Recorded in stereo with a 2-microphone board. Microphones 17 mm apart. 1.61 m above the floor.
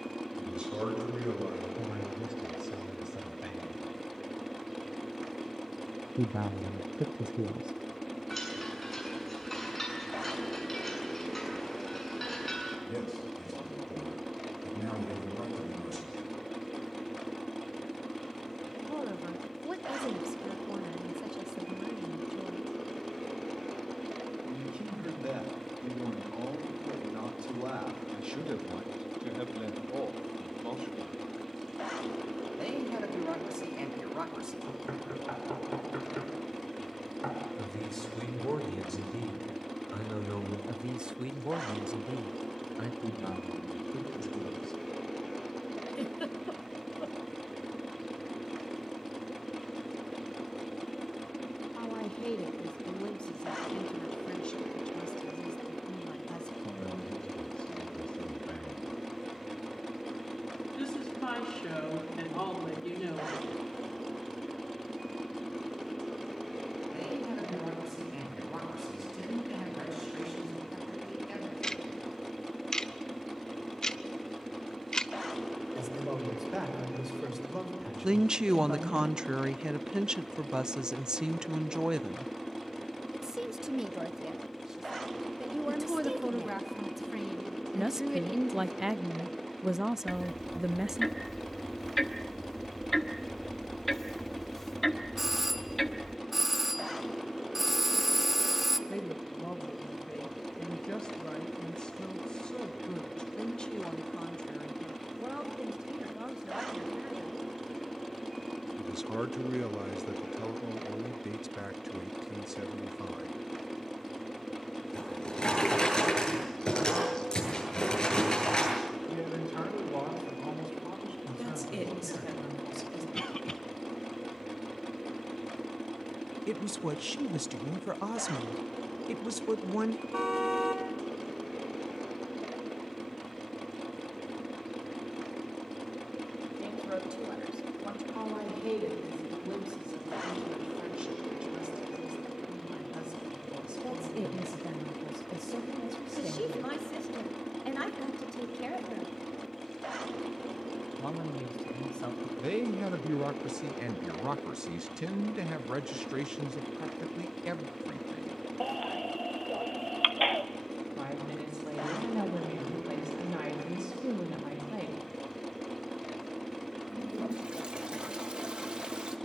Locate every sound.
0.4 s a man speaking: 60° right (ahead or behind), 7.5 m
1.8 s a man speaking: 45° right (ahead or behind), 7.5 m
6.2 s a man speaking: 65° right (ahead or behind), 0.6 m
8.3 s a chime: 10° left (ahead or behind), 7.5 m
12.9 s a man speaking: 5° right (ahead or behind), 8 m
18.9 s a woman speaking: 35° right (ahead or behind), 1.8 m
24.4 s a man speaking: 90° right, 4 m
28.1 s a man speaking: 55° right (ahead or behind), 1.9 m
32.6 s a man speaking: 40° right (ahead or behind), 3 m
34.7 s knocking: 25° right (ahead or behind), 5 m
37.6 s a man speaking: 15° left (ahead or behind), 4.5 m
40.7 s a man speaking: 55° right (ahead or behind), 0.5 m
43.0 s a man speaking: 30° left (ahead or behind), 3 m
45.9 s a giggle: 55° left (ahead or behind), 1.0 m
51.8 s a woman speaking: 70° left (ahead or behind), 1.5 m
56.6 s a man speaking: 85° left, 2 m
60.7 s a woman speaking: 30° left (ahead or behind), 3.5 m
66.9 s a man speaking: 20° right (ahead or behind), 9.5 m
71.6 s ticking: 35° left (ahead or behind), 0.9 m
75.8 s a man speaking: 25° right (ahead or behind), 6 m
78.0 s a woman speaking: 45° right (ahead or behind), 0.6 m
83.1 s a woman speaking: 30° right (ahead or behind), 0.6 m
85.7 s a woman speaking: centre (ahead or behind), 2.5 m
87.7 s a woman speaking: 25° right (ahead or behind), 0.5 m
90.1 s ticking: 15° left (ahead or behind), 1.1 m
95.2 s a doorbell: 10° right (ahead or behind), 0.9 m
98.9 s a woman speaking: 55° left (ahead or behind), 2 m
103.3 s a woman speaking: 55° left (ahead or behind), 1.5 m
105.2 s a woman speaking: 55° right (ahead or behind), 3 m
108.8 s a man speaking: 20° right (ahead or behind), 0.6 m
114.9 s a drawer: 45° left (ahead or behind), 9 m
119.1 s a man speaking: 55° right (ahead or behind), 5 m
121.4 s a woman speaking: 10° right (ahead or behind), 3.5 m
123.1 s a cough: 35° left (ahead or behind), 1.5 m
126.5 s a woman speaking: 10° right (ahead or behind), 0.9 m
130.1 s a car horn: 25° right (ahead or behind), 3.5 m
136.6 s a woman speaking: 65° right (ahead or behind), 3.5 m
138.1 s a woman speaking: 70° right (ahead or behind), 5.5 m
143.8 s a woman speaking: 20° right (ahead or behind), 1.2 m
146.1 s a woman speaking: 35° left (ahead or behind), 3 m
151.0 s a man speaking: 65° left (ahead or behind), 1.2 m
152.4 s a man speaking: 40° right (ahead or behind), 0.7 m
158.6 s a baby crying: 5° right (ahead or behind), 1.0 m
161.0 s a woman speaking: 50° right (ahead or behind), 2.5 m
166.9 s a toilet flushing: 65° right (ahead or behind), 1.9 m